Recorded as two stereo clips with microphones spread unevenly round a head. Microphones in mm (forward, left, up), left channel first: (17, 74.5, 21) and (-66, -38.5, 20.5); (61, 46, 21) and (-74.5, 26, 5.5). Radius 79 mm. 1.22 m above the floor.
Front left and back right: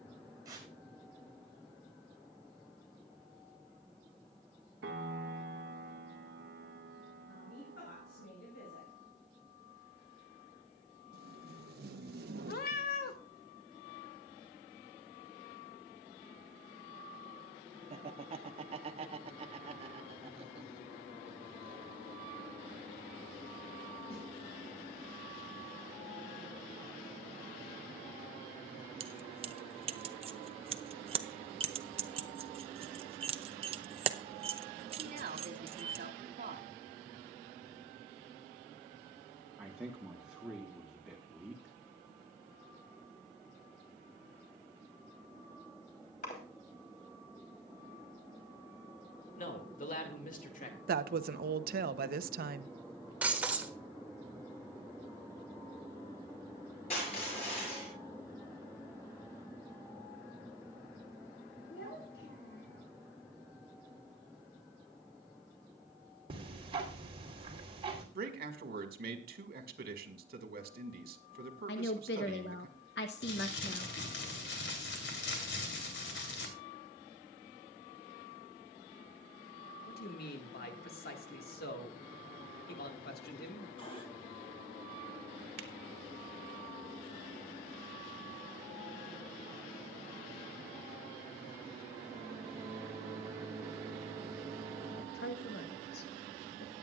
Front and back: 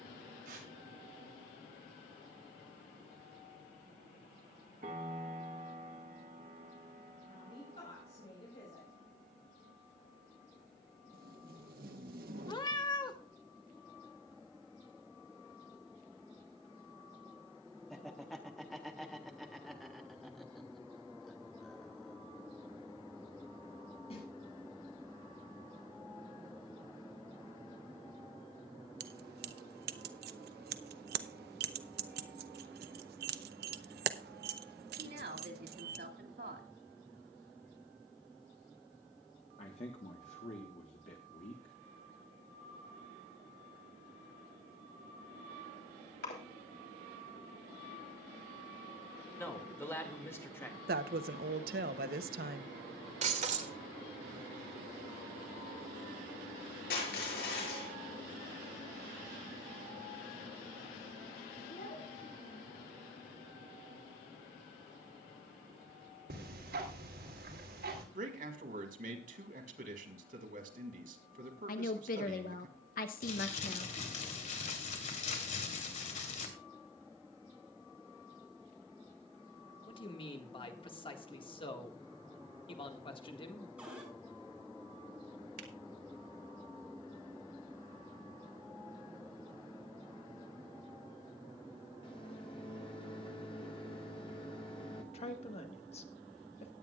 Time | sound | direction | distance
0.5 | tearing paper | 170° left | 7.5 m
4.8 | a piano | 125° right | 1.0 m
7.3 | a woman speaking | 55° left | 4.5 m
11.1 | tape being pulled | 135° right | 0.9 m
12.5 | a cat meowing | 65° left | 1.2 m
17.9 | laughter | 85° right | 0.8 m
24.1 | a snare drum | 50° left | 7.5 m
29.0 | keys jangling | 175° right | 0.7 m
35.0 | a woman speaking | 145° right | 2.5 m
39.6 | a man speaking | 45° right | 1.1 m
46.2 | a splash | 15° left | 3.5 m
49.4 | a man speaking | 85° left | 2.5 m
50.9 | a woman speaking | 145° right | 0.8 m
53.2 | breaking glass | 155° left | 1.4 m
56.9 | crushing | 5° left | 8 m
61.7 | a child speaking | 30° left | 8 m
66.3 | ticking | straight behind | 3 m
68.2 | a man speaking | 135° right | 2.0 m
71.7 | a woman speaking | 30° left | 0.9 m
73.2 | crumpling | 40° left | 2.5 m
79.9 | a man speaking | 60° left | 1.8 m
83.8 | a cupboard door | 105° left | 6.5 m
85.6 | a finger snap | 130° right | 1.6 m
92.0 | a microwave | 55° right | 1.0 m
95.1 | a woman speaking | 55° left | 1.5 m